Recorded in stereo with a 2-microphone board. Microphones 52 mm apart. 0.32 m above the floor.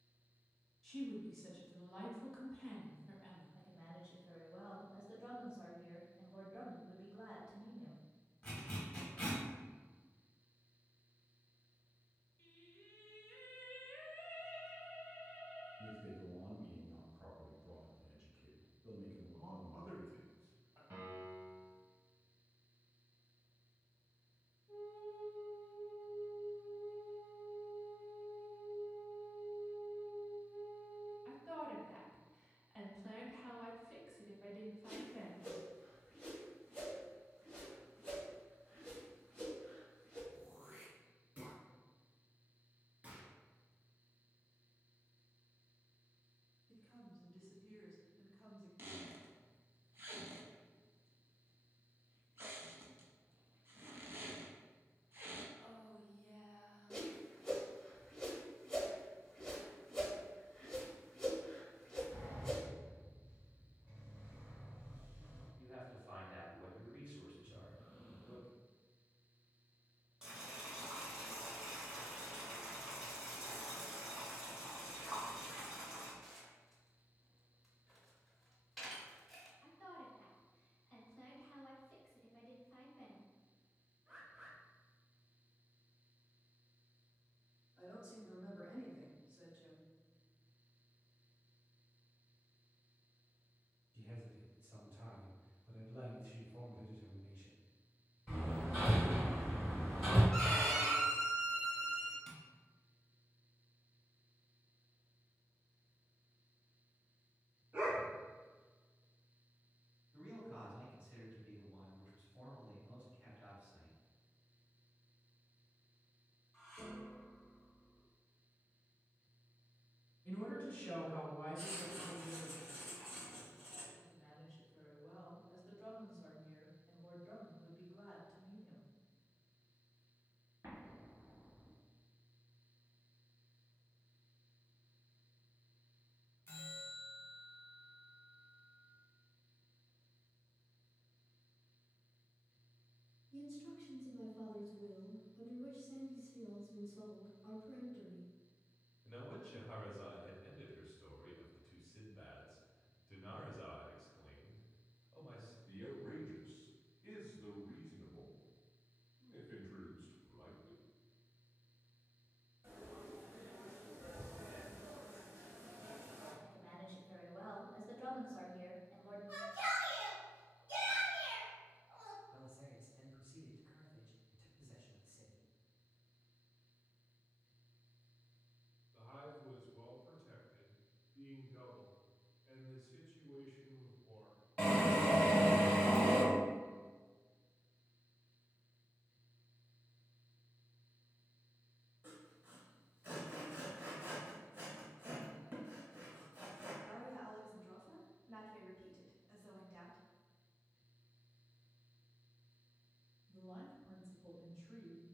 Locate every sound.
0.8 s a woman speaking: 5° left (ahead or behind), 0.9 m
3.5 s a woman speaking: 20° right (ahead or behind), 1.2 m
8.4 s a zipper: 25° left (ahead or behind), 1.1 m
12.4 s singing: 40° left (ahead or behind), 0.6 m
15.8 s a man speaking: 10° right (ahead or behind), 1.2 m
19.3 s a man speaking: 50° right (ahead or behind), 1.4 m
20.9 s a piano: 70° right (ahead or behind), 1.1 m
24.7 s a flute: 20° left (ahead or behind), 0.9 m
31.2 s a woman speaking: centre (ahead or behind), 0.9 m
34.8 s a whoosh: 15° left (ahead or behind), 1.2 m
40.3 s throat clearing: 25° right (ahead or behind), 1.6 m
43.0 s a gunshot: 30° right (ahead or behind), 0.6 m
46.7 s a woman speaking: 5° left (ahead or behind), 1.8 m
48.8 s a squeak: 50° right (ahead or behind), 0.5 m
55.6 s a woman speaking: 10° left (ahead or behind), 1.5 m
56.9 s a whoosh: 15° left (ahead or behind), 0.5 m
62.1 s a sliding door: 35° right (ahead or behind), 1.5 m
65.6 s a man speaking: 30° right (ahead or behind), 1.4 m
67.5 s breathing: 30° left (ahead or behind), 1.1 m
70.2 s boiling: 15° right (ahead or behind), 0.9 m
76.2 s dishes clattering: 5° left (ahead or behind), 0.6 m
79.6 s a woman speaking: 10° left (ahead or behind), 1.5 m
84.1 s a bird: 35° right (ahead or behind), 0.9 m
87.8 s a woman speaking: 20° right (ahead or behind), 1.8 m
93.9 s a man speaking: 35° right (ahead or behind), 1.5 m
98.3 s hammering: centre (ahead or behind), 1.7 m
100.3 s a violin: 10° left (ahead or behind), 1.2 m
102.3 s tapping: 5° left (ahead or behind), 0.6 m
107.7 s a dog barking: 35° right (ahead or behind), 1.6 m
110.1 s a man speaking: 25° right (ahead or behind), 1.9 m
116.5 s dishes clattering: 5° left (ahead or behind), 1.6 m
120.2 s a woman speaking: 35° left (ahead or behind), 1.0 m
121.5 s writing: 10° left (ahead or behind), 1.5 m
124.0 s a woman speaking: 10° left (ahead or behind), 1.0 m
130.6 s an explosion: 65° right (ahead or behind), 1.2 m
136.5 s a bell: 50° left (ahead or behind), 0.6 m
143.3 s a woman speaking: 5° right (ahead or behind), 1.2 m
149.1 s a man speaking: 10° left (ahead or behind), 0.9 m
155.7 s a man speaking: 25° right (ahead or behind), 1.3 m
162.6 s frying: 55° right (ahead or behind), 0.9 m
166.4 s a woman speaking: 15° left (ahead or behind), 1.7 m
169.3 s a shout: 35° right (ahead or behind), 1.3 m
172.3 s a man speaking: 15° right (ahead or behind), 2.0 m
178.9 s a man speaking: centre (ahead or behind), 1.2 m
184.6 s a drill: 25° left (ahead or behind), 1.1 m
192.0 s sawing: 40° right (ahead or behind), 0.8 m
196.8 s a woman speaking: 20° right (ahead or behind), 1.3 m
203.3 s a woman speaking: 5° right (ahead or behind), 1.6 m